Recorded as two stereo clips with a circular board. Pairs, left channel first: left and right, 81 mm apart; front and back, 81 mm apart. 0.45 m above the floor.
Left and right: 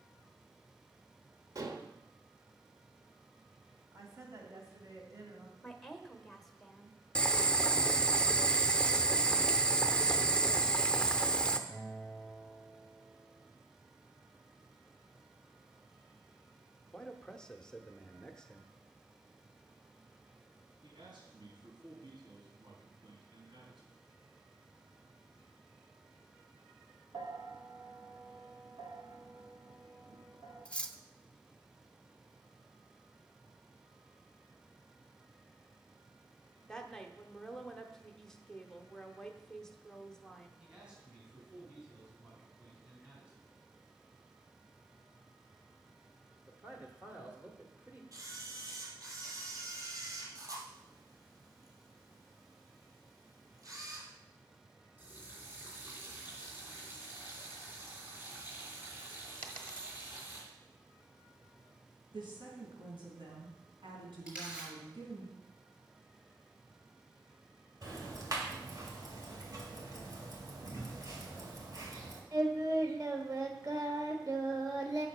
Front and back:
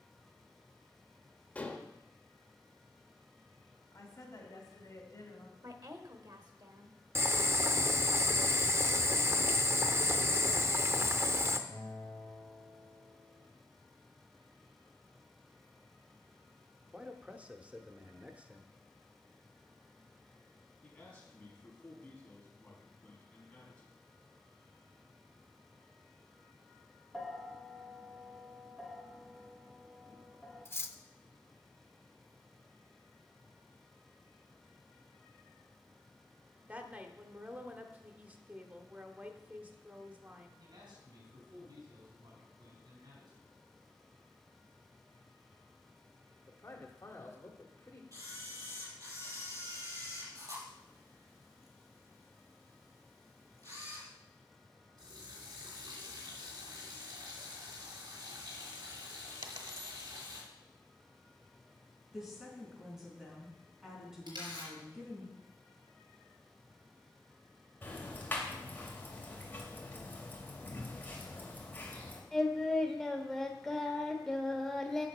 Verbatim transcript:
I said that yesterday at dinner. My ankle gasped down. Quite oppressive, said the man next to him. He asked me for full details of my complaint and attitude. That night, when Marilla went up to the east gable, where a white-faced girl was lying, he asked me for full details of my complaint and attitude. The private files looked pretty... This second glimpse of them, added to the one I had given Every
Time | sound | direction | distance
1.6 | dishes clattering | 65° right | 1.0 m
3.9 | a woman speaking | 45° right | 2.5 m
5.6 | a woman speaking | straight behind | 1.3 m
7.2 | boiling | 160° left | 0.7 m
11.7 | a guitar | 5° left | 2.5 m
16.9 | a man speaking | 150° left | 0.7 m
20.8 | a man speaking | 75° right | 5 m
27.1 | a bell | 95° right | 1.0 m
30.6 | cutlery clinking | 30° left | 0.6 m
36.7 | a woman speaking | 160° left | 0.8 m
40.6 | a man speaking | 165° right | 4 m
46.5 | a man speaking | 30° right | 1.5 m
48.1 | a camera shutter | 135° right | 2.5 m
55.0 | a running tap | 155° right | 2.5 m
59.4 | a dropped coin | 165° left | 0.9 m
62.1 | a woman speaking | 95° right | 4 m
64.3 | a camera shutter | 165° right | 4.5 m
67.8 | ticking | 60° right | 2 m
72.3 | singing | 85° right | 1.2 m